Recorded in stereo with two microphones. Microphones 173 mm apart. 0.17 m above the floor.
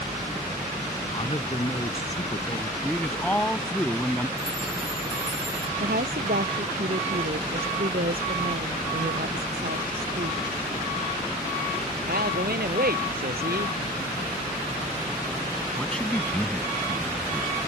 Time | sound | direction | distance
1.1 | a man speaking | 35° left (ahead or behind) | ?
2.8 | a man speaking | 10° left (ahead or behind) | ?
4.4 | a bell | 20° left (ahead or behind) | ?
5.8 | a woman speaking | 70° right (ahead or behind) | ?
12.1 | a man speaking | 75° right (ahead or behind) | ?
15.8 | a man speaking | 5° left (ahead or behind) | ?